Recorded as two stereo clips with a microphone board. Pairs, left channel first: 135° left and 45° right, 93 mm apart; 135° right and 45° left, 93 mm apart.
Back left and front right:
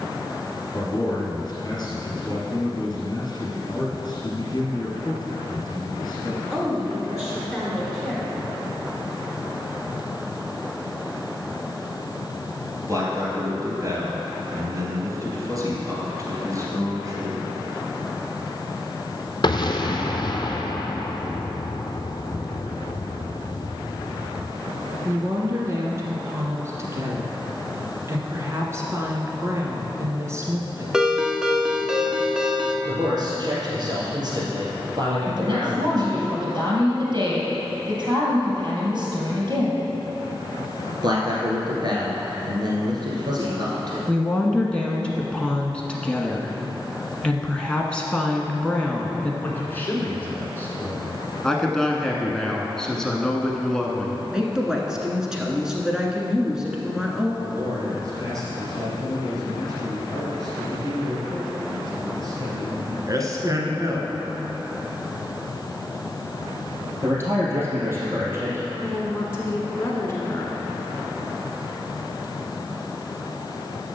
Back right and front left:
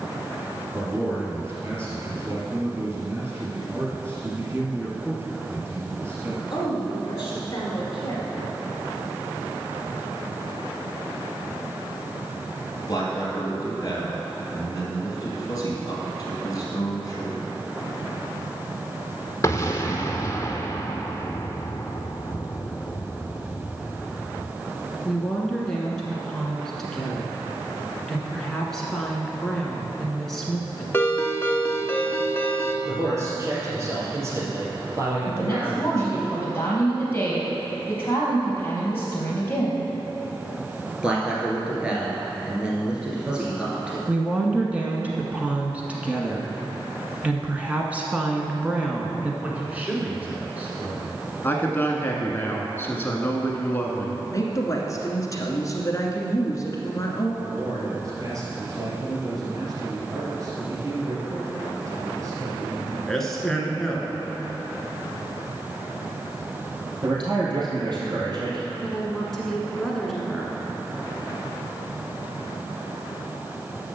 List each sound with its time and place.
0.7 s a man speaking: 95° left, 2.5 m
6.5 s a woman speaking: 135° right, 1.8 m
12.9 s a man speaking: 90° right, 2.5 m
19.4 s an explosion: 170° left, 0.8 m
25.1 s a woman speaking: 55° right, 1.6 m
30.9 s a ringtone: 115° right, 0.9 m
32.9 s a man speaking: 10° right, 3 m
35.3 s a woman speaking: 70° right, 3 m
41.0 s a man speaking: 30° right, 1.7 m
44.1 s a woman speaking: 80° left, 1.1 m
49.4 s a man speaking: 95° left, 1.8 m
51.4 s a man speaking: 150° right, 1.1 m
54.3 s a woman speaking: 120° right, 1.3 m
57.4 s a man speaking: straight ahead, 3 m
63.1 s a man speaking: 50° right, 1.5 m
67.0 s a man speaking: 15° left, 3 m
68.8 s a woman speaking: 140° left, 1.2 m